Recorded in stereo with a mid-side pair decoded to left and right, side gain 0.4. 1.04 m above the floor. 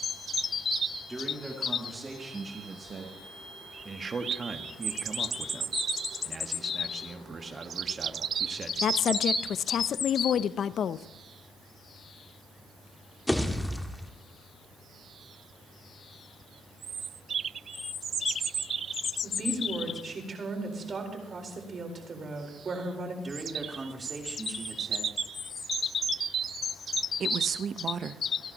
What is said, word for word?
During their conversation, she had said, in a short time, he had come up with them. And as he snatched the Empress out of her saddle, he said... That subject was tacitly avoided by both. With these words, she turned and stalked across the field to the road, where her run of... During their conversation, she had said... It was Sweetwater.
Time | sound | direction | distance
1.1 | a man speaking | 15° right | 3.5 m
3.9 | a man speaking | 35° right | 1.5 m
8.8 | a woman speaking | 65° left | 0.5 m
13.3 | a pop | 10° left | 1.8 m
19.2 | a woman speaking | 45° right | 4 m
23.2 | a man speaking | 30° right | 3.5 m
27.2 | a woman speaking | 55° right | 0.7 m